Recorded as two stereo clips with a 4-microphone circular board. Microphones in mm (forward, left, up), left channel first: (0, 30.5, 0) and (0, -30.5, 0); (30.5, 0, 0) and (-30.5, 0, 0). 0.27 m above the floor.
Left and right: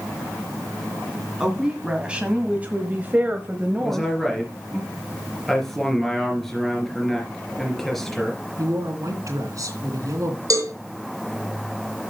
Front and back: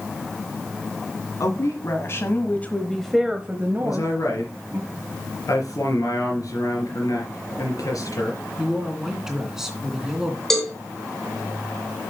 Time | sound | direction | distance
1.4 | a woman speaking | 10° right | 2 m
3.8 | a man speaking | 5° left | 3.5 m
8.6 | a man speaking | 100° right | 2.5 m
10.5 | a cowbell | 85° right | 3.5 m